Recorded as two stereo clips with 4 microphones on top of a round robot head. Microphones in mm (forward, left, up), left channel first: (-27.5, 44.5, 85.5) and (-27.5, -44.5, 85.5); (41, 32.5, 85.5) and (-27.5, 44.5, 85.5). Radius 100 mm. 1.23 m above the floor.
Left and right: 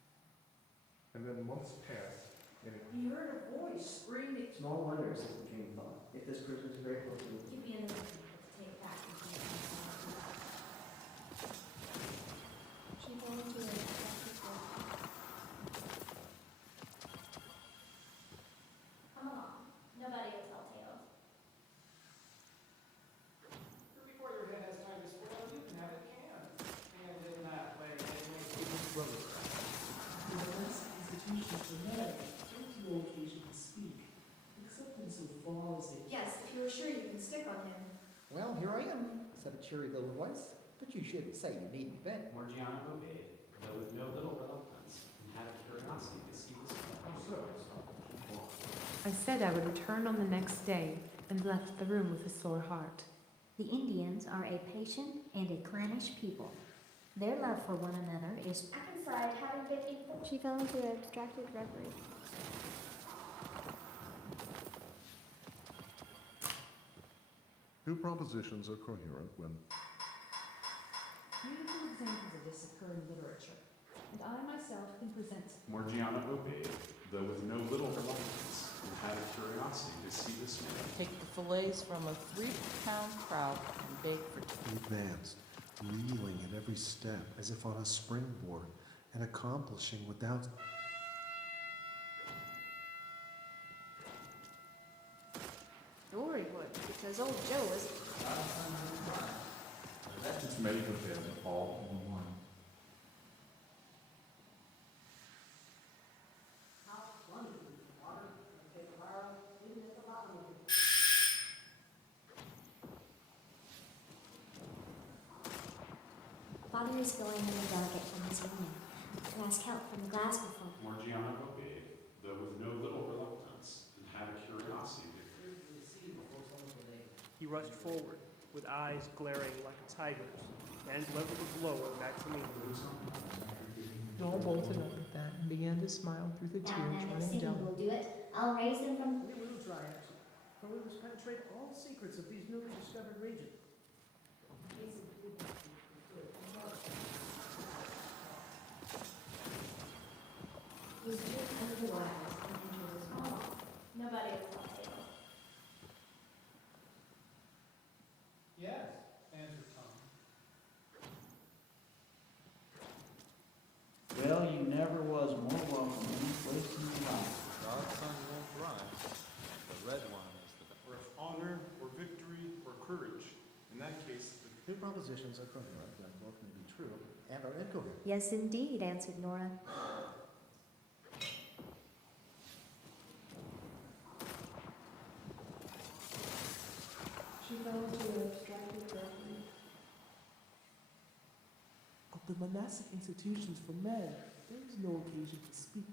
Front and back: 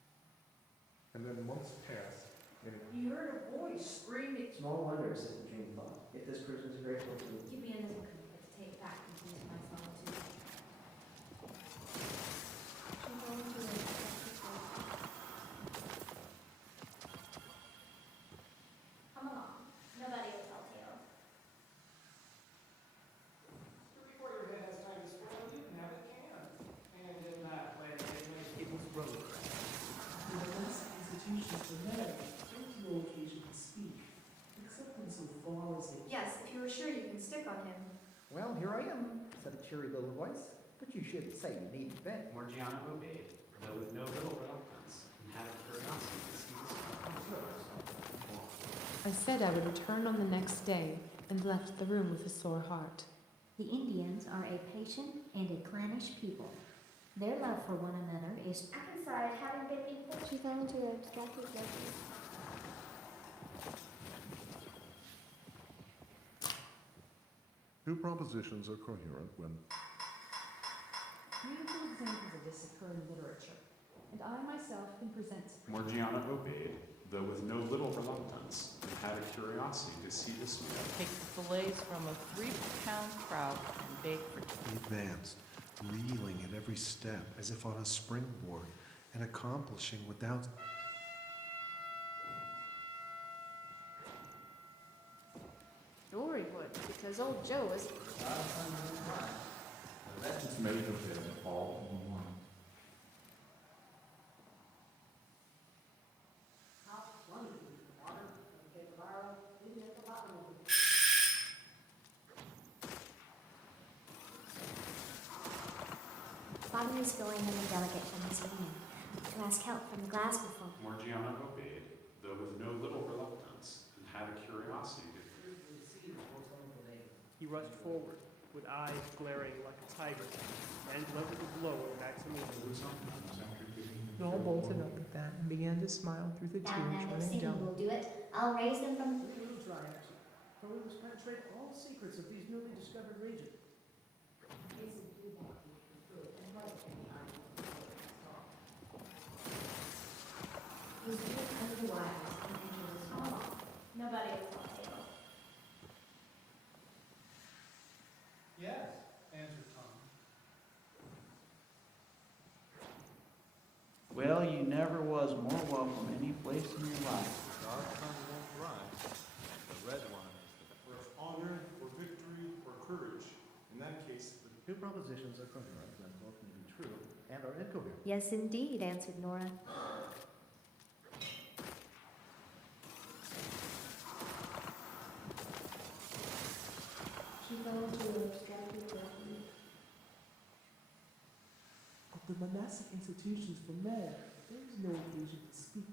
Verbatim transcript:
And then months passed. He heard a voice screaming. Small wonder, Assistant Trained thought, if this person is very close to you. Give me another to take back and see if She's going to it. Come along. Nobody will tell tales. Before your head has time to spoil, you can have a can. And in that way, it makes people slow. The institutions today no occasion to speak, except in so far as they... Yes, if you were sure you can stick on him. Well, here I am, said a cheery little voice. But you should say you needn't bet. Morgiana obeyed, though with no little reluctance, and had a curiosity to see this. I said I would return on the next day, and left the room with a sore heart. The Indians are a patient and a clannish people. Their love for one another is... I inside having good people. She fell into an abstracted reverie. New propositions are coherent when... Beautiful examples of this occur in literature, and I myself can present... Morgiana obeyed, though with no little reluctance, and had a curiosity to see this man. Take the fillets from a three-pound trout and bake for two. He advanced, reeling at every step as if on a springboard, and accomplishing without... Dory would, because old Joe is... That's just medical care all in one. How funny is the water? Okay, tomorrow, even at the bottom of it. Father is going in a delegate from his union to ask help from the glass before. Morgiana obeyed, though with no little reluctance, and had a curiosity to... He rushed forward, with eyes glaring like a tiger, and leveled a blow at Maximilian. Noel bolted up at that and began to smile through the tears running down. Will do it. I'll raise them from... We will try, actually. For we must penetrate all secrets of these newly discovered regions. He was good under the wires, and he was small. Nobody will tell tales. Yes, answered Tom. Well, you never was more welcome any place in your life. The dark sun won't rise. The red one is the best. Or if honor, or victory, or courage. In that case, the new propositions are coherent, and both may be true, and are incoherent. Yes, indeed, answered Nora. She fell into an abstracted reverie. Of the monastic institutions for men, there is no occasion to speak.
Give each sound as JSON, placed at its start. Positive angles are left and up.
{"t": 1.1, "sound": "a man speaking", "azimuth_deg": 25, "distance_m": 0.8}
{"t": 2.9, "sound": "a woman speaking", "azimuth_deg": 90, "distance_m": 3.0}
{"t": 4.5, "sound": "a man speaking", "azimuth_deg": 120, "distance_m": 2.0}
{"t": 7.5, "sound": "a woman speaking", "azimuth_deg": 70, "distance_m": 4.0}
{"t": 13.0, "sound": "a woman speaking", "azimuth_deg": -100, "distance_m": 0.8}
{"t": 19.1, "sound": "a woman speaking", "azimuth_deg": 85, "distance_m": 4.0}
{"t": 23.9, "sound": "a man speaking", "azimuth_deg": -45, "distance_m": 2.5}
{"t": 28.6, "sound": "a man speaking", "azimuth_deg": -130, "distance_m": 0.8}
{"t": 30.1, "sound": "a woman speaking", "azimuth_deg": 105, "distance_m": 4.0}
{"t": 36.1, "sound": "a woman speaking", "azimuth_deg": 65, "distance_m": 3.0}
{"t": 38.3, "sound": "a man speaking", "azimuth_deg": -75, "distance_m": 0.8}
{"t": 42.3, "sound": "a man speaking", "azimuth_deg": 90, "distance_m": 3.5}
{"t": 47.0, "sound": "a man speaking", "azimuth_deg": 150, "distance_m": 1.5}
{"t": 49.0, "sound": "a woman speaking", "azimuth_deg": -20, "distance_m": 0.6}
{"t": 53.6, "sound": "a woman speaking", "azimuth_deg": -150, "distance_m": 0.8}
{"t": 58.7, "sound": "a woman speaking", "azimuth_deg": -130, "distance_m": 2.5}
{"t": 60.2, "sound": "a woman speaking", "azimuth_deg": -165, "distance_m": 0.5}
{"t": 66.4, "sound": "a crack", "azimuth_deg": -25, "distance_m": 0.6}
{"t": 67.9, "sound": "a man speaking", "azimuth_deg": 135, "distance_m": 0.5}
{"t": 69.7, "sound": "a rattle", "azimuth_deg": 70, "distance_m": 3.0}
{"t": 71.4, "sound": "a woman speaking", "azimuth_deg": 120, "distance_m": 0.7}
{"t": 75.7, "sound": "a man speaking", "azimuth_deg": 30, "distance_m": 1.0}
{"t": 81.0, "sound": "a woman speaking", "azimuth_deg": -125, "distance_m": 0.5}
{"t": 84.7, "sound": "a man speaking", "azimuth_deg": -95, "distance_m": 0.6}
{"t": 90.6, "sound": "a trumpet", "azimuth_deg": -90, "distance_m": 1.6}
{"t": 96.1, "sound": "a woman speaking", "azimuth_deg": -45, "distance_m": 0.7}
{"t": 98.0, "sound": "a man speaking", "azimuth_deg": 60, "distance_m": 3.5}
{"t": 100.4, "sound": "a man speaking", "azimuth_deg": -140, "distance_m": 1.5}
{"t": 106.8, "sound": "a man speaking", "azimuth_deg": 105, "distance_m": 2.5}
{"t": 110.7, "sound": "a doorbell", "azimuth_deg": 85, "distance_m": 0.9}
{"t": 116.7, "sound": "a woman speaking", "azimuth_deg": 110, "distance_m": 1.1}
{"t": 120.8, "sound": "a man speaking", "azimuth_deg": 75, "distance_m": 2.5}
{"t": 125.3, "sound": "a man speaking", "azimuth_deg": 105, "distance_m": 4.0}
{"t": 127.4, "sound": "a man speaking", "azimuth_deg": -145, "distance_m": 0.7}
{"t": 132.5, "sound": "a man speaking", "azimuth_deg": 75, "distance_m": 2.5}
{"t": 134.2, "sound": "a woman speaking", "azimuth_deg": 130, "distance_m": 0.8}
{"t": 136.6, "sound": "a woman speaking", "azimuth_deg": 85, "distance_m": 3.5}
{"t": 139.2, "sound": "a man speaking", "azimuth_deg": 150, "distance_m": 0.8}
{"t": 144.6, "sound": "a woman speaking", "azimuth_deg": 130, "distance_m": 2.5}
{"t": 151.0, "sound": "a woman speaking", "azimuth_deg": 110, "distance_m": 4.0}
{"t": 153.1, "sound": "a woman speaking", "azimuth_deg": 100, "distance_m": 2.5}
{"t": 158.6, "sound": "a man speaking", "azimuth_deg": 90, "distance_m": 3.5}
{"t": 164.1, "sound": "a man speaking", "azimuth_deg": 90, "distance_m": 0.9}
{"t": 167.4, "sound": "a man speaking", "azimuth_deg": -130, "distance_m": 0.6}
{"t": 170.8, "sound": "a man speaking", "azimuth_deg": -160, "distance_m": 1.5}
{"t": 174.7, "sound": "a man speaking", "azimuth_deg": -125, "distance_m": 0.9}
{"t": 178.1, "sound": "a woman speaking", "azimuth_deg": -60, "distance_m": 0.6}
{"t": 179.6, "sound": "breathing", "azimuth_deg": -35, "distance_m": 1.3}
{"t": 181.2, "sound": "a clink", "azimuth_deg": -175, "distance_m": 1.7}
{"t": 187.4, "sound": "a woman speaking", "azimuth_deg": -15, "distance_m": 1.0}
{"t": 192.1, "sound": "a woman speaking", "azimuth_deg": -140, "distance_m": 0.6}